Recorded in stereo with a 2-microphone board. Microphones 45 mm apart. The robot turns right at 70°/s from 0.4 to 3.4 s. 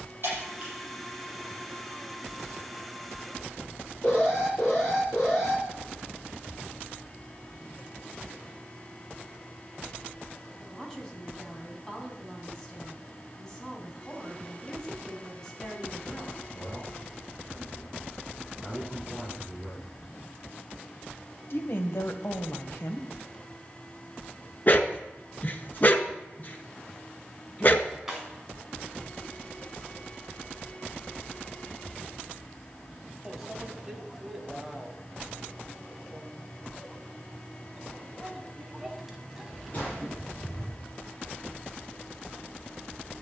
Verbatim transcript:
Watchers in the gallery followed the line of stair and saw with horror the lazy figure of a spare little girl. Well, I will comply with the word. Do you mean they're all like him?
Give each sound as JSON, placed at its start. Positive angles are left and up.
{"t": 0.2, "sound": "breaking glass", "side_deg": -60, "distance_m": 9.0}
{"t": 4.0, "sound": "an alarm", "side_deg": 35, "distance_m": 10.0}
{"t": 10.6, "sound": "a woman speaking", "side_deg": 10, "distance_m": 4.0}
{"t": 16.5, "sound": "a man speaking", "side_deg": 10, "distance_m": 6.5}
{"t": 21.5, "sound": "a woman speaking", "side_deg": 60, "distance_m": 1.9}
{"t": 24.7, "sound": "a dog barking", "side_deg": 40, "distance_m": 1.3}
{"t": 28.1, "sound": "breaking glass", "side_deg": -5, "distance_m": 4.5}
{"t": 33.2, "sound": "a microwave", "side_deg": -5, "distance_m": 1.9}
{"t": 39.7, "sound": "a gunshot", "side_deg": 35, "distance_m": 8.5}